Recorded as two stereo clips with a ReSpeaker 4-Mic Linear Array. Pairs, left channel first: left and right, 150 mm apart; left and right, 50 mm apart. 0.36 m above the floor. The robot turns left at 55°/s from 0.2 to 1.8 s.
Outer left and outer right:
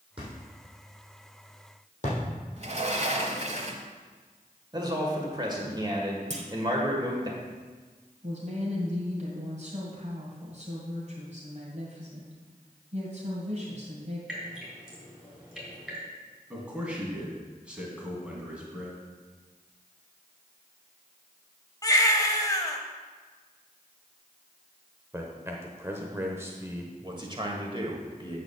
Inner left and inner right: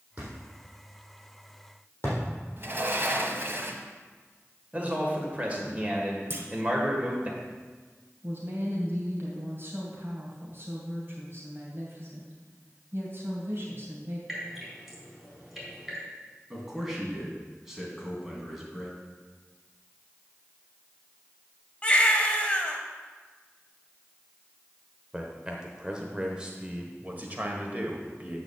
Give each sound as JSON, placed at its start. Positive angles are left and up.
{"t": 0.2, "sound": "a thud", "side_deg": -40, "distance_m": 3.5}
{"t": 2.6, "sound": "a sliding door", "side_deg": -50, "distance_m": 0.9}
{"t": 4.7, "sound": "a man speaking", "side_deg": -30, "distance_m": 1.7}
{"t": 6.3, "sound": "a clunk", "side_deg": -50, "distance_m": 1.2}
{"t": 8.2, "sound": "a woman speaking", "side_deg": -50, "distance_m": 2.0}
{"t": 14.3, "sound": "dripping", "side_deg": 0, "distance_m": 3.5}
{"t": 16.5, "sound": "a man speaking", "side_deg": -10, "distance_m": 2.5}
{"t": 21.8, "sound": "a baby crying", "side_deg": 25, "distance_m": 0.9}
{"t": 25.1, "sound": "a man speaking", "side_deg": -15, "distance_m": 0.9}
{"t": 27.0, "sound": "a man speaking", "side_deg": -35, "distance_m": 1.4}